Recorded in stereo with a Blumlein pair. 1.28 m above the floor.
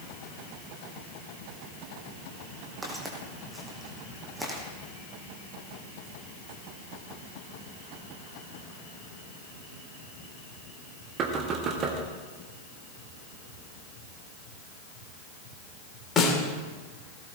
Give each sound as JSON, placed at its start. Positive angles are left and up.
{"t": 2.8, "sound": "footsteps", "azimuth_deg": -5, "distance_m": 4.0}
{"t": 11.2, "sound": "knocking", "azimuth_deg": -30, "distance_m": 2.5}
{"t": 16.2, "sound": "a snare drum", "azimuth_deg": 20, "distance_m": 3.5}